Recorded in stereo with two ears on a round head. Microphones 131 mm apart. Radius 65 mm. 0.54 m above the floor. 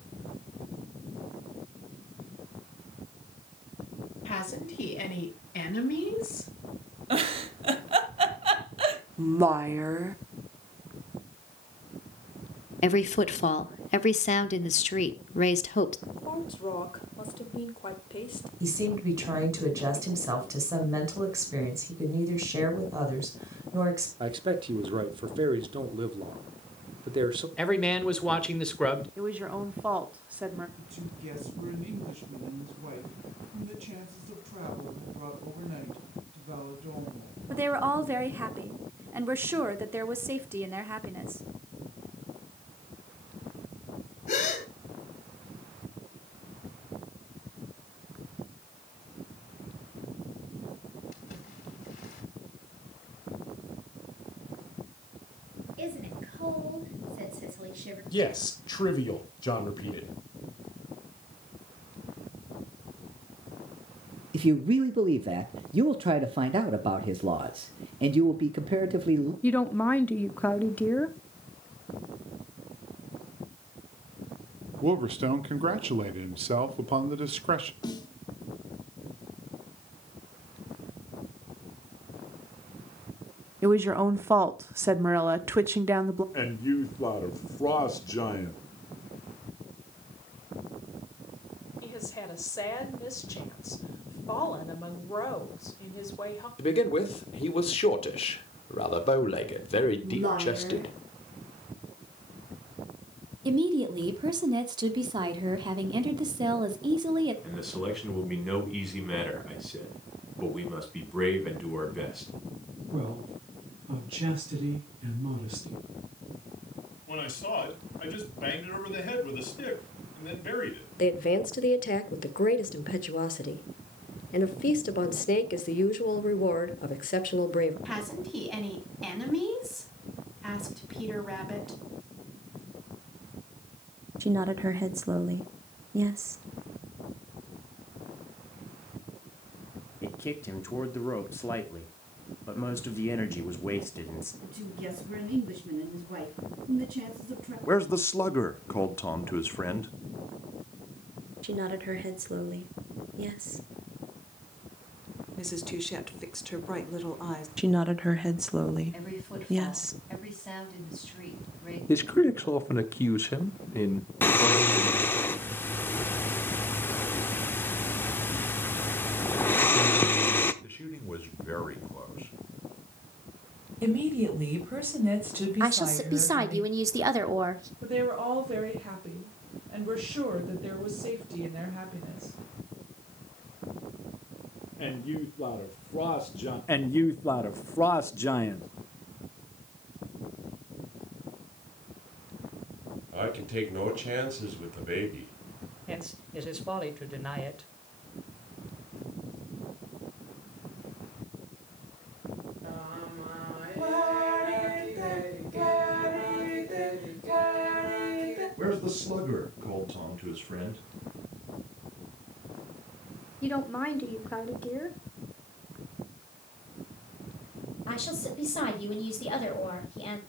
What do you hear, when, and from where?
4.2 s a woman speaking: 45° left (ahead or behind), 3 m; by 6.5 s 65° left (ahead or behind), 3 m
7.1 s a giggle: 40° right (ahead or behind), 1.1 m
9.2 s a woman speaking: 20° right (ahead or behind), 0.9 m
12.8 s a woman speaking: 50° left (ahead or behind), 0.9 m
16.1 s a woman speaking: 35° left (ahead or behind), 2 m
18.6 s a woman speaking: 20° right (ahead or behind), 4 m
24.2 s a man speaking: 35° right (ahead or behind), 1.0 m
27.6 s a man speaking: 5° left (ahead or behind), 1.5 m
29.2 s a woman speaking: 10° right (ahead or behind), 1.3 m
30.8 s a woman speaking: 45° right (ahead or behind), 5 m
37.5 s a woman speaking: 15° right (ahead or behind), 1.1 m
44.3 s a gasp: 55° left (ahead or behind), 1.9 m
51.1 s a splash: 55° left (ahead or behind), 4 m
55.8 s a woman speaking: 60° right (ahead or behind), 3.5 m
58.1 s a man speaking: 30° left (ahead or behind), 2.5 m
64.3 s a man speaking: 35° right (ahead or behind), 0.7 m
69.4 s a woman speaking: 10° left (ahead or behind), 0.6 m
74.8 s a man speaking: 40° right (ahead or behind), 0.9 m
77.8 s a snare drum: 30° left (ahead or behind), 0.8 m
83.6 s a woman speaking: 15° right (ahead or behind), 0.6 m
86.3 s a man speaking: 25° left (ahead or behind), 1.7 m
91.8 s a woman speaking: 25° left (ahead or behind), 3 m
96.6 s a man speaking: 40° left (ahead or behind), 1.7 m
100.0 s a woman speaking: 60° right (ahead or behind), 6 m
103.5 s a woman speaking: 30° right (ahead or behind), 1.3 m
107.4 s a man speaking: centre (ahead or behind), 4.5 m
112.9 s a man speaking: 40° right (ahead or behind), 5 m
117.1 s a man speaking: 60° left (ahead or behind), 4 m
121.0 s a woman speaking: 60° left (ahead or behind), 1.5 m
127.8 s a woman speaking: centre (ahead or behind), 4 m
134.2 s a woman speaking: 20° right (ahead or behind), 0.7 m
140.0 s a man speaking: 15° left (ahead or behind), 1.1 m
144.4 s a woman speaking: 65° right (ahead or behind), 7.5 m
147.7 s a man speaking: 15° left (ahead or behind), 0.8 m
151.4 s a woman speaking: 65° right (ahead or behind), 1.5 m
155.4 s a woman speaking: 5° left (ahead or behind), 1.8 m
157.6 s a woman speaking: 5° right (ahead or behind), 0.8 m
158.9 s a woman speaking: 5° left (ahead or behind), 3 m
161.9 s a man speaking: 15° left (ahead or behind), 0.8 m
164.2 s snoring: 15° left (ahead or behind), 0.6 m
170.6 s a man speaking: 15° left (ahead or behind), 1.8 m
173.8 s a woman speaking: 15° right (ahead or behind), 3.5 m
175.6 s a woman speaking: 20° right (ahead or behind), 0.9 m
177.8 s a woman speaking: 40° right (ahead or behind), 2.5 m
184.8 s a man speaking: 40° left (ahead or behind), 1.4 m
186.7 s a man speaking: 20° left (ahead or behind), 0.7 m
193.1 s a man speaking: 55° right (ahead or behind), 4 m
195.9 s a man speaking: 5° right (ahead or behind), 2 m
202.6 s singing: 55° right (ahead or behind), 2.5 m
208.6 s a man speaking: 50° right (ahead or behind), 3.5 m
213.4 s a woman speaking: 10° left (ahead or behind), 1.9 m
217.9 s a woman speaking: 30° left (ahead or behind), 3 m